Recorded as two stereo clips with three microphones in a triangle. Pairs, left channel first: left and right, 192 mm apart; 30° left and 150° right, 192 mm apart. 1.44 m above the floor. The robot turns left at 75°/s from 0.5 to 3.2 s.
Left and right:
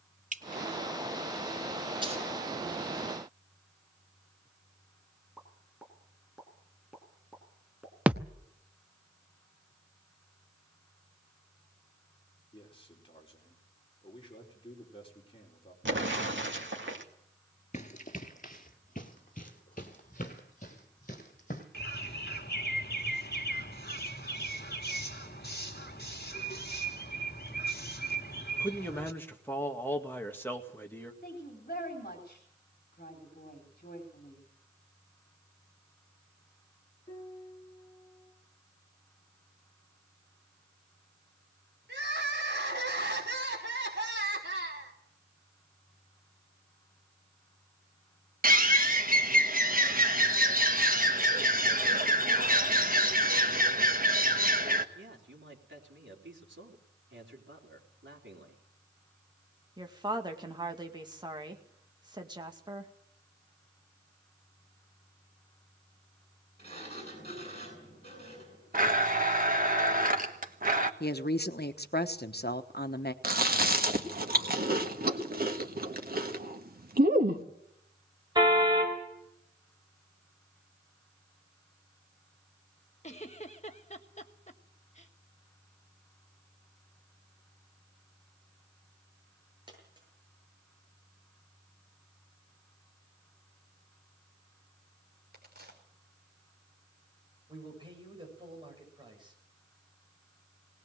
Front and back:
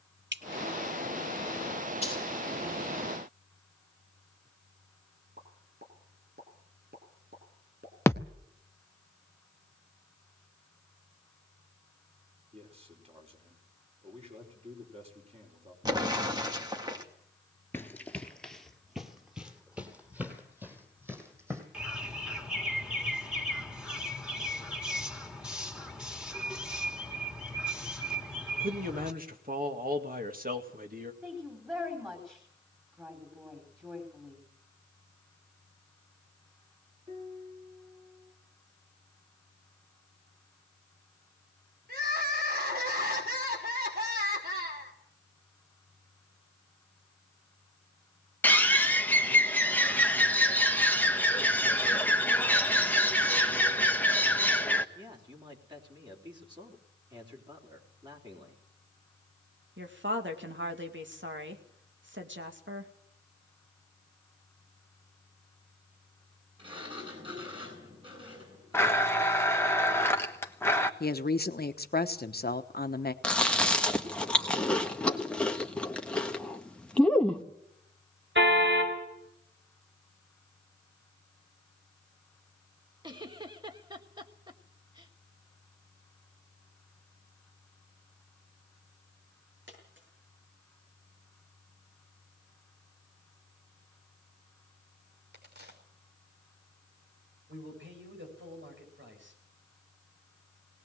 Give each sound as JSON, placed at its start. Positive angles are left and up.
{"t": 0.3, "sound": "dripping", "azimuth_deg": -135, "distance_m": 1.1}
{"t": 2.0, "sound": "a dropped coin", "azimuth_deg": -25, "distance_m": 8.0}
{"t": 5.4, "sound": "a pop", "azimuth_deg": -175, "distance_m": 3.5}
{"t": 8.1, "sound": "a thud", "azimuth_deg": -20, "distance_m": 0.8}
{"t": 12.5, "sound": "a man speaking", "azimuth_deg": 155, "distance_m": 5.5}
{"t": 15.8, "sound": "an explosion", "azimuth_deg": -80, "distance_m": 2.5}
{"t": 17.7, "sound": "running footsteps", "azimuth_deg": 100, "distance_m": 1.8}
{"t": 21.7, "sound": "a bird", "azimuth_deg": 125, "distance_m": 2.5}
{"t": 28.6, "sound": "a man speaking", "azimuth_deg": 170, "distance_m": 2.0}
{"t": 31.2, "sound": "a woman speaking", "azimuth_deg": 130, "distance_m": 4.0}
{"t": 37.1, "sound": "a piano", "azimuth_deg": 150, "distance_m": 5.5}
{"t": 41.9, "sound": "crying", "azimuth_deg": -115, "distance_m": 5.5}
{"t": 48.4, "sound": "a bird", "azimuth_deg": -50, "distance_m": 1.2}
{"t": 55.0, "sound": "a man speaking", "azimuth_deg": -85, "distance_m": 3.5}
{"t": 59.8, "sound": "a woman speaking", "azimuth_deg": -160, "distance_m": 2.5}
{"t": 66.6, "sound": "a sliding door", "azimuth_deg": 145, "distance_m": 9.0}
{"t": 68.7, "sound": "a blender", "azimuth_deg": -50, "distance_m": 1.4}
{"t": 71.0, "sound": "a woman speaking", "azimuth_deg": 60, "distance_m": 1.1}
{"t": 73.2, "sound": "chewing", "azimuth_deg": -55, "distance_m": 1.5}
{"t": 78.3, "sound": "a car horn", "azimuth_deg": -155, "distance_m": 3.5}
{"t": 83.0, "sound": "a giggle", "azimuth_deg": 145, "distance_m": 1.4}
{"t": 89.7, "sound": "a dropped coin", "azimuth_deg": -155, "distance_m": 8.5}
{"t": 95.3, "sound": "a crack", "azimuth_deg": -125, "distance_m": 4.5}
{"t": 97.5, "sound": "a man speaking", "azimuth_deg": -155, "distance_m": 8.0}